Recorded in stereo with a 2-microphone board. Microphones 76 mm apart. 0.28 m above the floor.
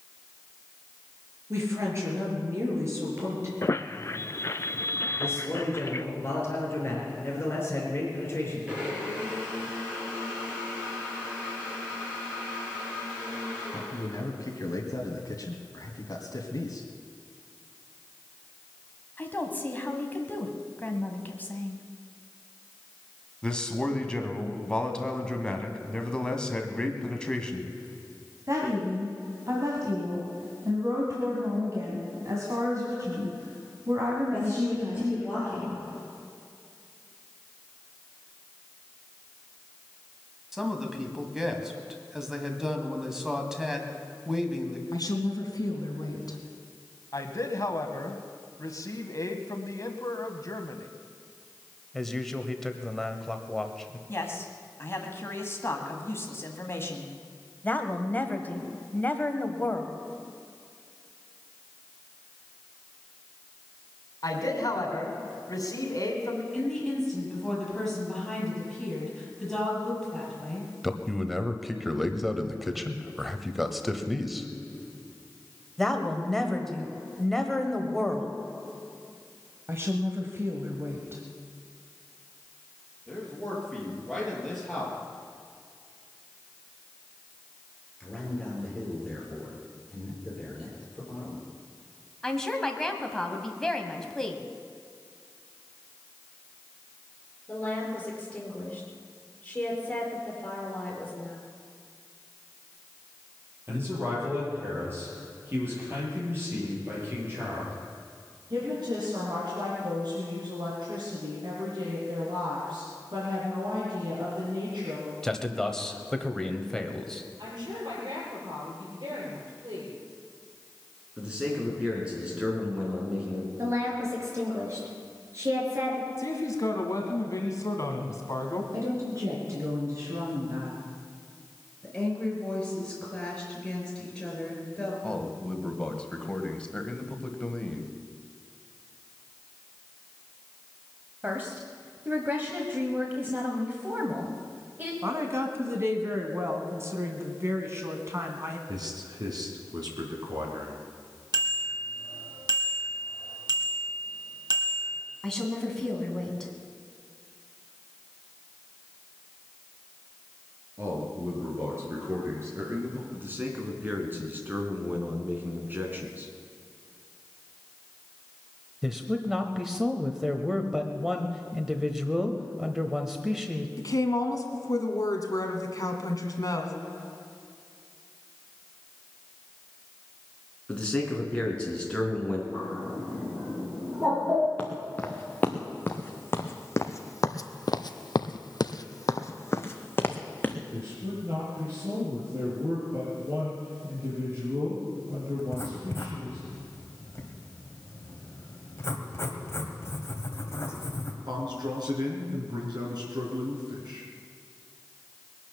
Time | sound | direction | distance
1.5 | a woman speaking | 40° right (ahead or behind) | 5 m
3.6 | a squeak | 35° left (ahead or behind) | 0.5 m
5.2 | a man speaking | 25° left (ahead or behind) | 4 m
8.7 | a blender | 15° right (ahead or behind) | 6 m
13.7 | a man speaking | 55° left (ahead or behind) | 2 m
19.2 | a woman speaking | 25° left (ahead or behind) | 1.8 m
23.4 | a man speaking | 10° left (ahead or behind) | 1.7 m
28.5 | a woman speaking | 45° right (ahead or behind) | 2.5 m
34.3 | a woman speaking | 20° right (ahead or behind) | 5 m
40.5 | a man speaking | 5° right (ahead or behind) | 1.9 m
44.9 | a woman speaking | 60° left (ahead or behind) | 3 m
47.1 | a man speaking | 50° left (ahead or behind) | 1.5 m
51.9 | a man speaking | 5° left (ahead or behind) | 1.1 m
54.1 | a man speaking | 35° left (ahead or behind) | 1.8 m
57.6 | a woman speaking | 25° left (ahead or behind) | 1.3 m
64.2 | a man speaking | 55° left (ahead or behind) | 3 m
66.5 | a woman speaking | centre (ahead or behind) | 7.5 m
70.8 | a man speaking | centre (ahead or behind) | 0.9 m
75.8 | a woman speaking | 5° left (ahead or behind) | 1.5 m
79.7 | a woman speaking | 35° right (ahead or behind) | 1.3 m
83.1 | a man speaking | centre (ahead or behind) | 5.5 m
88.0 | a man speaking | centre (ahead or behind) | 6.5 m
92.2 | a woman speaking | 5° left (ahead or behind) | 1.6 m
97.5 | a woman speaking | 15° left (ahead or behind) | 4.5 m
103.7 | a man speaking | 35° right (ahead or behind) | 7 m
108.5 | a woman speaking | 70° right (ahead or behind) | 4 m
115.2 | a man speaking | 5° left (ahead or behind) | 1.1 m
117.4 | a woman speaking | 80° right | 6 m
121.2 | a man speaking | 15° right (ahead or behind) | 4 m
123.6 | a woman speaking | 40° right (ahead or behind) | 4.5 m
126.2 | a man speaking | 45° left (ahead or behind) | 1.8 m
128.7 | a woman speaking | 45° right (ahead or behind) | 3.5 m
131.8 | a woman speaking | 10° left (ahead or behind) | 5.5 m
135.0 | a man speaking | 15° left (ahead or behind) | 1.4 m
141.2 | a woman speaking | 25° right (ahead or behind) | 1.4 m
145.0 | a woman speaking | 40° right (ahead or behind) | 2 m
148.7 | a man speaking | 65° right (ahead or behind) | 3 m
151.3 | a bicycle bell | 65° right (ahead or behind) | 2 m
155.2 | a woman speaking | 5° left (ahead or behind) | 3 m
160.8 | a man speaking | 40° right (ahead or behind) | 4.5 m
163.1 | a man speaking | 30° right (ahead or behind) | 2.5 m
168.8 | a man speaking | 5° right (ahead or behind) | 0.9 m
173.8 | a woman speaking | 55° left (ahead or behind) | 2 m
180.7 | a man speaking | 15° left (ahead or behind) | 3 m
182.5 | a bird | 25° right (ahead or behind) | 4.5 m
184.6 | footsteps | 20° left (ahead or behind) | 2 m
190.7 | a man speaking | 35° right (ahead or behind) | 5.5 m
195.4 | writing | 40° left (ahead or behind) | 1.8 m
201.3 | a man speaking | 70° right (ahead or behind) | 4 m